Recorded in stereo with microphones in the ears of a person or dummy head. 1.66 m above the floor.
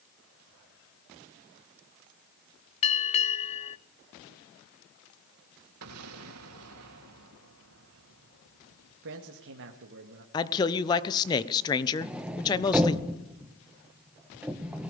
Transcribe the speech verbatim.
Francis came afterward. I'd kill you like a snake, stranger, which I mostly...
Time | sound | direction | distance
2.8 | a bell | 30° left (ahead or behind) | 0.5 m
5.8 | an explosion | 85° right | 3 m
9.0 | a man speaking | 55° right (ahead or behind) | 2.0 m
10.3 | a man speaking | 25° left (ahead or behind) | 1.1 m
12.0 | a sliding door | 5° right (ahead or behind) | 1.3 m